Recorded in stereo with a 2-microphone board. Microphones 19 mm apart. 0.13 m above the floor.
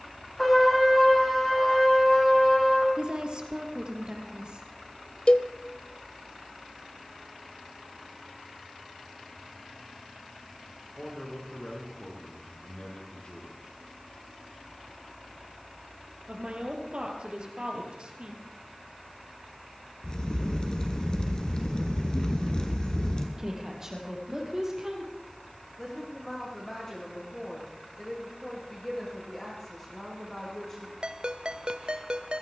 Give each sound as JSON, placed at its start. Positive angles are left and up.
{"t": 0.4, "sound": "a trumpet", "side_deg": 5, "distance_m": 4.5}
{"t": 3.0, "sound": "a woman speaking", "side_deg": -45, "distance_m": 2.5}
{"t": 5.3, "sound": "a cowbell", "side_deg": 55, "distance_m": 0.6}
{"t": 10.9, "sound": "a man speaking", "side_deg": 55, "distance_m": 5.0}
{"t": 16.3, "sound": "a woman speaking", "side_deg": -50, "distance_m": 3.0}
{"t": 20.0, "sound": "a crack", "side_deg": 35, "distance_m": 2.0}
{"t": 23.4, "sound": "a woman speaking", "side_deg": -30, "distance_m": 4.5}
{"t": 25.8, "sound": "a woman speaking", "side_deg": 15, "distance_m": 9.0}
{"t": 31.0, "sound": "a ringtone", "side_deg": -50, "distance_m": 0.8}